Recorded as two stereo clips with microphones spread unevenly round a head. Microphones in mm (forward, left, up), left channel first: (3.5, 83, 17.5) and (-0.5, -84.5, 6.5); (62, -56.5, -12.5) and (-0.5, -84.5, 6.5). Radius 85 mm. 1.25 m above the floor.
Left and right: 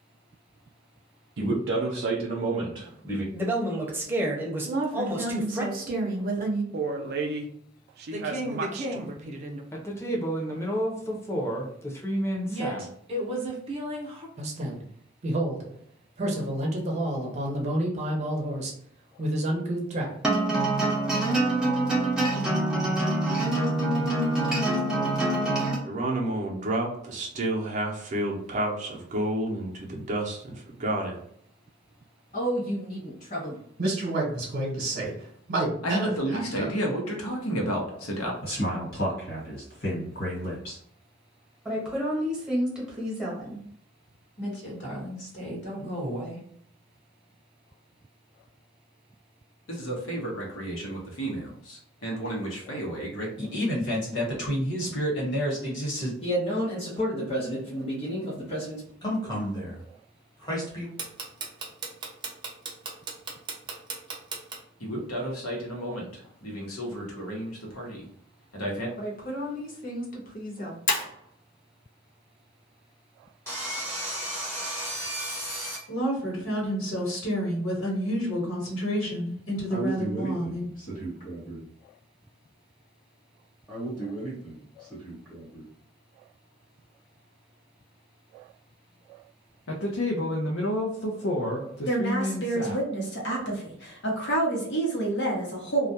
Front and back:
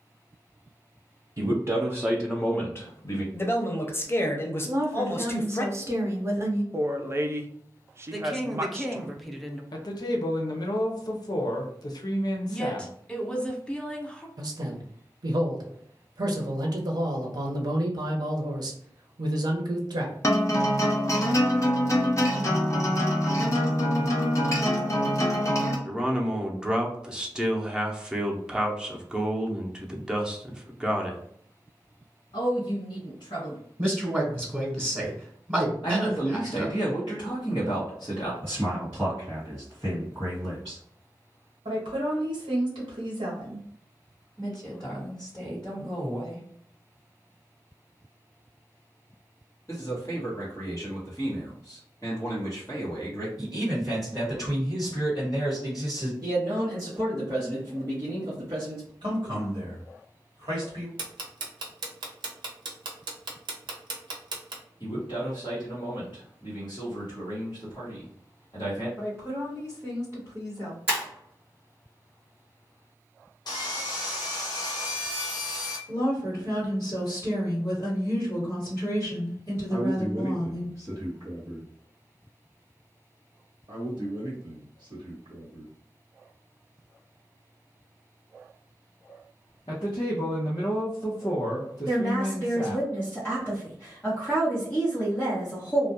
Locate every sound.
1.4 s a man speaking: 110° right, 0.7 m; by 3.2 s 10° right, 0.7 m
3.3 s a man speaking: 15° right, 0.7 m
4.7 s a woman speaking: 100° right, 0.6 m
6.7 s a woman speaking: 95° right, 0.5 m
8.1 s a woman speaking: 55° right, 0.6 m
9.7 s a man speaking: 15° left, 0.6 m
12.5 s a woman speaking: 40° right, 0.9 m
14.4 s a man speaking: 130° right, 0.7 m
20.2 s a guitar: straight ahead, 0.7 m
25.9 s a man speaking: 65° right, 0.6 m
32.3 s a woman speaking: 40° left, 1.3 m
33.8 s a man speaking: 80° right, 0.9 m
35.8 s a man speaking: 90° left, 0.8 m
38.4 s a man speaking: 105° left, 1.4 m
41.6 s a woman speaking: 175° right, 1.1 m
44.4 s a woman speaking: 110° left, 1.2 m
49.7 s a man speaking: 100° left, 0.9 m
53.4 s a man speaking: 110° left, 1.3 m
56.2 s a man speaking: 135° left, 0.8 m
59.0 s a man speaking: 160° left, 0.9 m
61.0 s ticking: 155° right, 0.5 m
64.8 s a man speaking: 90° left, 1.0 m
69.0 s a woman speaking: 130° left, 0.9 m
70.9 s breaking glass: 130° left, 0.9 m
73.5 s sawing: 15° left, 0.8 m
75.9 s a woman speaking: 100° left, 1.3 m
79.7 s a man speaking: 130° left, 1.3 m
83.7 s a man speaking: 175° left, 1.0 m
89.7 s a man speaking: 75° left, 0.5 m
91.9 s a woman speaking: 95° left, 1.0 m